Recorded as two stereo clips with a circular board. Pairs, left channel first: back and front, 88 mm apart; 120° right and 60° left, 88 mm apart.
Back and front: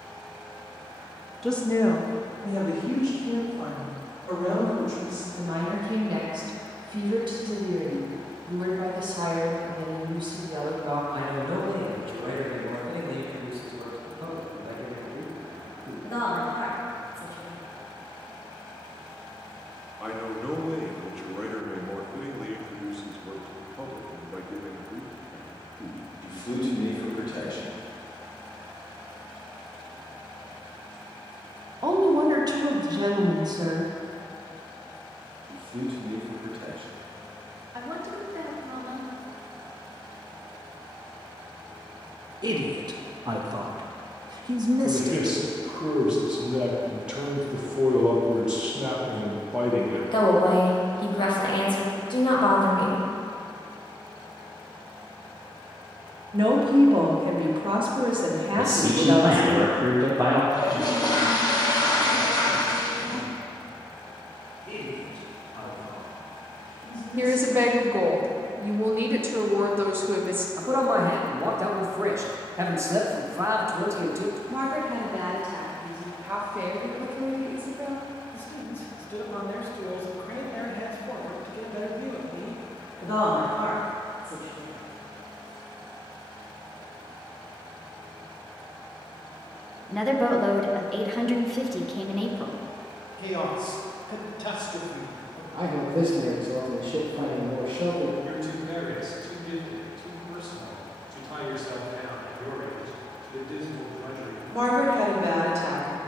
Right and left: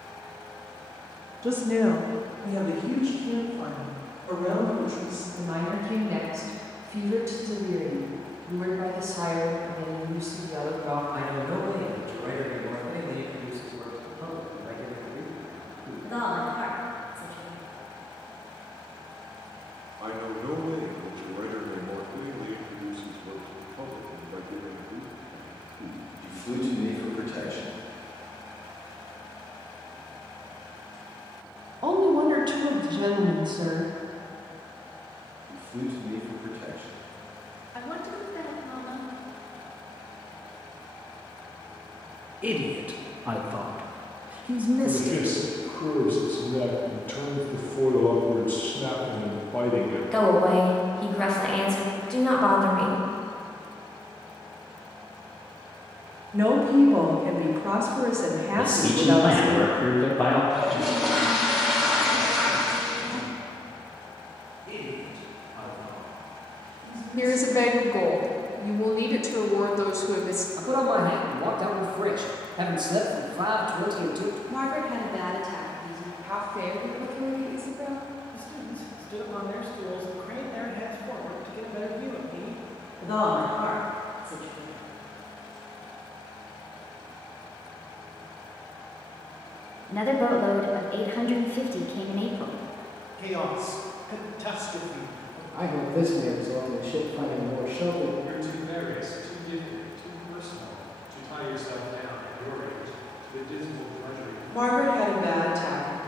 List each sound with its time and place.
1.4 s a woman speaking: 90° left, 0.7 m; by 5.3 s 130° right, 5.5 m
5.4 s a woman speaking: 10° left, 1.4 m
11.1 s a man speaking: straight ahead, 1.4 m
16.0 s a woman speaking: 160° right, 1.0 m
20.0 s a man speaking: 85° left, 0.7 m
26.2 s a man speaking: 165° right, 1.2 m
31.8 s a woman speaking: 35° left, 0.7 m
35.5 s a man speaking: 5° right, 0.9 m
37.7 s a woman speaking: 55° right, 0.9 m
42.4 s a man speaking: 10° right, 0.7 m
44.8 s a man speaking: 70° right, 1.1 m
50.1 s a woman speaking: 160° left, 1.0 m
56.3 s a woman speaking: straight ahead, 0.9 m
58.6 s a man speaking: 50° right, 0.7 m
60.5 s a toilet flushing: 150° left, 0.9 m
64.7 s a man speaking: 105° right, 2 m
67.2 s a woman speaking: 65° right, 0.7 m
70.6 s a man speaking: 50° left, 0.8 m
74.5 s a woman speaking: 35° right, 0.8 m
76.2 s a woman speaking: 45° left, 0.8 m
78.3 s a man speaking: 160° right, 1.0 m
83.0 s a woman speaking: 145° right, 1.2 m
89.9 s a woman speaking: 90° right, 0.6 m
93.2 s a man speaking: 170° right, 1.0 m
95.5 s a man speaking: 5° right, 1.7 m
98.2 s a man speaking: 95° right, 2 m
104.5 s a woman speaking: 60° right, 1.5 m